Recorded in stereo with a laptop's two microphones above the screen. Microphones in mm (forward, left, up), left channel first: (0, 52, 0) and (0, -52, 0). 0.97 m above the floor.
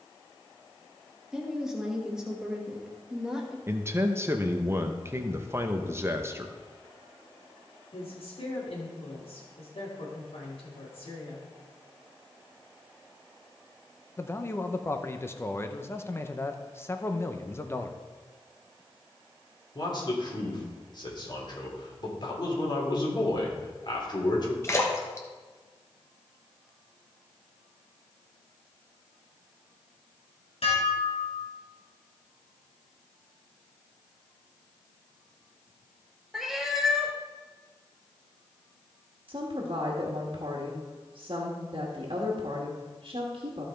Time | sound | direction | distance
1.3 | a woman speaking | 5° right (ahead or behind) | 1.4 m
3.7 | a man speaking | 25° right (ahead or behind) | 0.7 m
7.9 | a woman speaking | 65° left (ahead or behind) | 3.5 m
14.2 | a man speaking | 25° left (ahead or behind) | 0.7 m
19.8 | a man speaking | 45° left (ahead or behind) | 3.5 m
24.6 | a splash | 25° left (ahead or behind) | 1.1 m
30.6 | dishes clattering | 75° left (ahead or behind) | 2.5 m
36.3 | a cat meowing | 5° right (ahead or behind) | 1.0 m
39.3 | a woman speaking | 55° right (ahead or behind) | 1.6 m